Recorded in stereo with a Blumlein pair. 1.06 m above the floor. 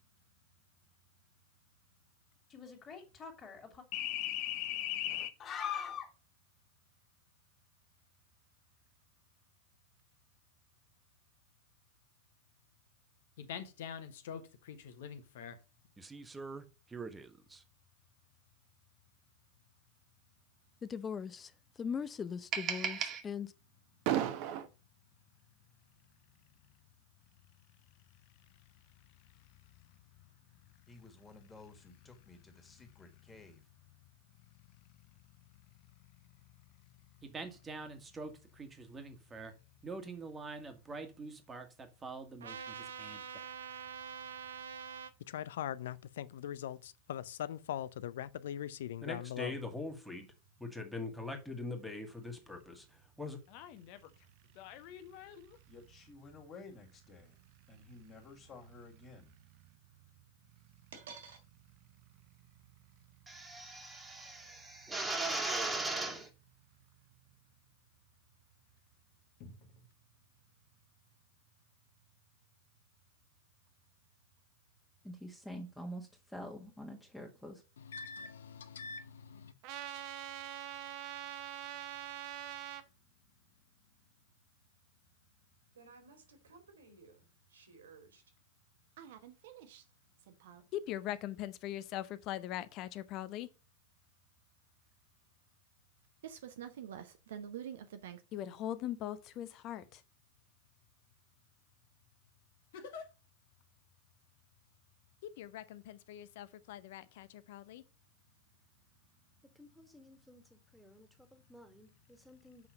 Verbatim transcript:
She was a great talker upon... He bent down and stroked the creature's living fur. You see, sir, here it is. The divorce, the merciless divorce, and... He was one of those who took me to the secret cave. He bent down and stroked the creature's living fur, noting the line of bright blue sparks that followed the motion of his hand down. He tried hard not to think of the results of a sudden fall to the rapidly receding ground below. The next day, the whole fleet, which had been collected in the bay for this purpose, was... I never kept a diary in my life. Yet she went away next day, and he never saw her again. And he sank, almost fell on a chair close. Then I must accompany you, she urged. I haven't finished, said Polly. Keep your recompense for yourself, replied the Ratcatcher proudly. This was nothing less than the looting of the banks. He would hold them both to his heart. Keep your recompense for yourself, replied the Ratcatcher proudly. The composing influence of prayer on a troubled mind is something that...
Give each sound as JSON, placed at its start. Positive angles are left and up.
{"t": 2.5, "sound": "a woman speaking", "azimuth_deg": 20, "distance_m": 2.5}
{"t": 3.9, "sound": "an alarm", "azimuth_deg": 40, "distance_m": 0.8}
{"t": 5.4, "sound": "a scream", "azimuth_deg": 25, "distance_m": 2.5}
{"t": 13.4, "sound": "a man speaking", "azimuth_deg": 55, "distance_m": 1.3}
{"t": 16.0, "sound": "a man speaking", "azimuth_deg": -15, "distance_m": 1.1}
{"t": 20.8, "sound": "a woman speaking", "azimuth_deg": 20, "distance_m": 0.6}
{"t": 22.5, "sound": "tapping", "azimuth_deg": -30, "distance_m": 1.2}
{"t": 24.1, "sound": "an explosion", "azimuth_deg": -45, "distance_m": 1.1}
{"t": 30.9, "sound": "a man speaking", "azimuth_deg": 10, "distance_m": 2.5}
{"t": 37.2, "sound": "a man speaking", "azimuth_deg": -15, "distance_m": 1.7}
{"t": 42.4, "sound": "a trumpet", "azimuth_deg": -65, "distance_m": 0.7}
{"t": 45.2, "sound": "a man speaking", "azimuth_deg": 60, "distance_m": 0.6}
{"t": 49.0, "sound": "a man speaking", "azimuth_deg": 0, "distance_m": 2.0}
{"t": 53.5, "sound": "a woman speaking", "azimuth_deg": 45, "distance_m": 1.2}
{"t": 55.7, "sound": "a man speaking", "azimuth_deg": 30, "distance_m": 2.5}
{"t": 60.9, "sound": "a dropped coin", "azimuth_deg": -60, "distance_m": 2.0}
{"t": 63.3, "sound": "a drill", "azimuth_deg": -10, "distance_m": 1.8}
{"t": 69.4, "sound": "a cupboard door", "azimuth_deg": 40, "distance_m": 1.6}
{"t": 75.0, "sound": "a woman speaking", "azimuth_deg": 5, "distance_m": 1.5}
{"t": 77.8, "sound": "a microwave", "azimuth_deg": 65, "distance_m": 0.7}
{"t": 79.6, "sound": "a trumpet", "azimuth_deg": -45, "distance_m": 0.9}
{"t": 85.8, "sound": "a woman speaking", "azimuth_deg": -70, "distance_m": 2.5}
{"t": 89.0, "sound": "a woman speaking", "azimuth_deg": -55, "distance_m": 1.3}
{"t": 90.7, "sound": "a woman speaking", "azimuth_deg": 40, "distance_m": 0.8}
{"t": 96.2, "sound": "a woman speaking", "azimuth_deg": -60, "distance_m": 0.8}
{"t": 98.3, "sound": "a woman speaking", "azimuth_deg": 35, "distance_m": 1.1}
{"t": 102.7, "sound": "a giggle", "azimuth_deg": 55, "distance_m": 1.6}
{"t": 105.2, "sound": "a woman speaking", "azimuth_deg": 55, "distance_m": 0.7}
{"t": 109.4, "sound": "a woman speaking", "azimuth_deg": 0, "distance_m": 2.0}